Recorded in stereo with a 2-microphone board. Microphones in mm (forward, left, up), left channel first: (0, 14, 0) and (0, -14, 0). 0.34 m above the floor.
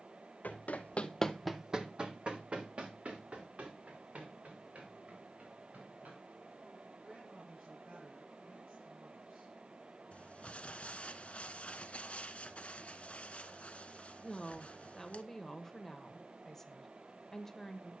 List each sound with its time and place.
0.4 s running footsteps: 75° left (ahead or behind), 1.2 m; by 6.2 s 60° right (ahead or behind), 6 m
7.0 s a woman speaking: 70° right (ahead or behind), 3.5 m
10.1 s crumpling: 50° left (ahead or behind), 0.6 m
14.2 s a woman speaking: 15° left (ahead or behind), 0.9 m